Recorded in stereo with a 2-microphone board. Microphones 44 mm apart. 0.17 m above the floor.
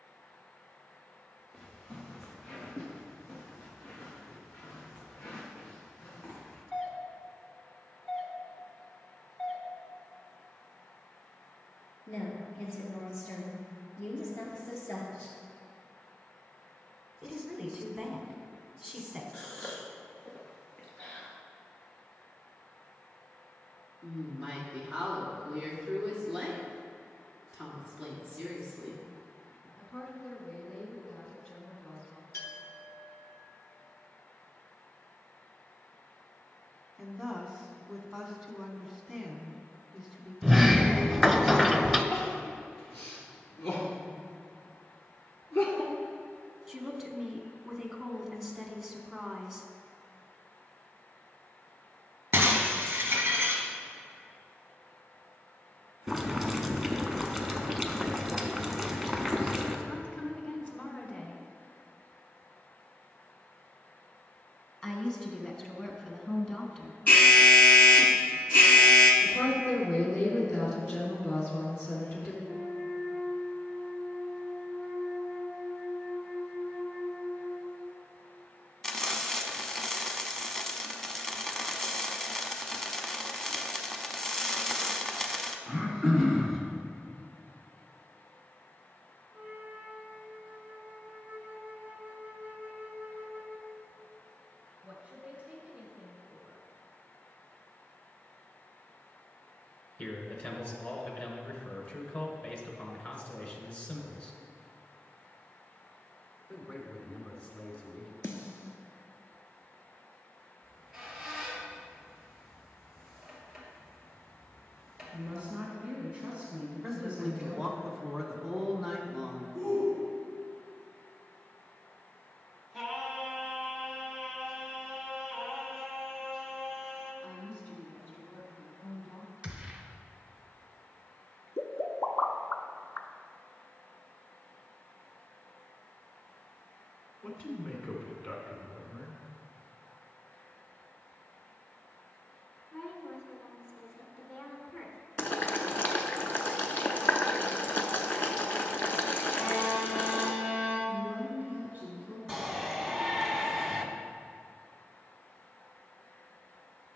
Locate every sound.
1.5 s footsteps: 15° left (ahead or behind), 1.9 m; by 6.6 s 55° left (ahead or behind), 4 m
6.7 s a doorbell: 20° left (ahead or behind), 1.7 m
12.1 s a woman speaking: 65° left (ahead or behind), 2.5 m
17.2 s a woman speaking: 20° right (ahead or behind), 1.0 m
19.3 s a gasp: 30° left (ahead or behind), 1.4 m
24.0 s a woman speaking: 10° right (ahead or behind), 2.5 m
29.8 s a woman speaking: 35° left (ahead or behind), 1.8 m
32.3 s a clink: 60° left (ahead or behind), 1.3 m
37.0 s a woman speaking: centre (ahead or behind), 1.1 m
40.4 s a sliding door: centre (ahead or behind), 0.6 m
42.1 s crying: 70° left (ahead or behind), 2 m
46.7 s a woman speaking: 5° right (ahead or behind), 1.2 m
52.3 s breaking glass: 60° right (ahead or behind), 1.3 m
56.1 s boiling: 5° right (ahead or behind), 0.8 m
59.9 s a woman speaking: 35° left (ahead or behind), 1.3 m
64.8 s a woman speaking: 20° left (ahead or behind), 1.4 m
67.1 s an alarm: 45° left (ahead or behind), 1.1 m
69.2 s a woman speaking: 45° left (ahead or behind), 1.7 m
72.4 s a flute: centre (ahead or behind), 1.3 m
78.8 s frying: 10° left (ahead or behind), 0.7 m
85.7 s throat clearing: centre (ahead or behind), 1.6 m
89.3 s a flute: 35° right (ahead or behind), 0.6 m
94.8 s a woman speaking: 35° right (ahead or behind), 1.4 m
100.0 s a man speaking: 40° left (ahead or behind), 1.6 m
106.5 s a man speaking: 35° left (ahead or behind), 2.0 m
108.2 s a snare drum: 70° left (ahead or behind), 0.8 m
110.6 s a squeak: 10° right (ahead or behind), 2.5 m
115.1 s a woman speaking: 35° right (ahead or behind), 1.6 m
116.8 s a man speaking: centre (ahead or behind), 1.2 m
119.5 s a shout: 5° left (ahead or behind), 2 m
122.7 s singing: 5° left (ahead or behind), 1.4 m
127.2 s a woman speaking: 35° left (ahead or behind), 1.8 m
129.4 s a gunshot: 25° right (ahead or behind), 1.0 m
131.6 s a pop: 55° left (ahead or behind), 0.6 m
137.2 s a man speaking: 35° left (ahead or behind), 2 m
142.7 s a woman speaking: 50° left (ahead or behind), 1.7 m
145.2 s boiling: 55° left (ahead or behind), 0.6 m
149.3 s a violin: 35° right (ahead or behind), 2 m
150.9 s a woman speaking: 45° right (ahead or behind), 2.5 m
152.3 s a shout: 5° right (ahead or behind), 1.1 m